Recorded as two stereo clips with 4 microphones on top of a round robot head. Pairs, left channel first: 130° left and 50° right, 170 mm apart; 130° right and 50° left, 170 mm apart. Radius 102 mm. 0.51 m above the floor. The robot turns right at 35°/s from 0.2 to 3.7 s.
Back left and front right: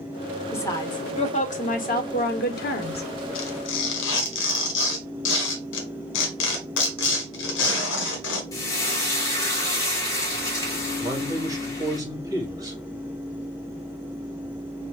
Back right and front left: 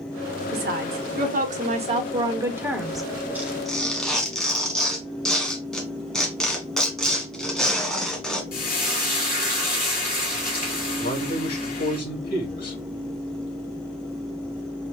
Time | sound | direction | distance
0.5 | a woman speaking | 55° left | 1.3 m
3.4 | tearing paper | 130° left | 1.1 m
8.5 | frying | 165° right | 2.5 m
11.0 | a man speaking | 120° right | 4 m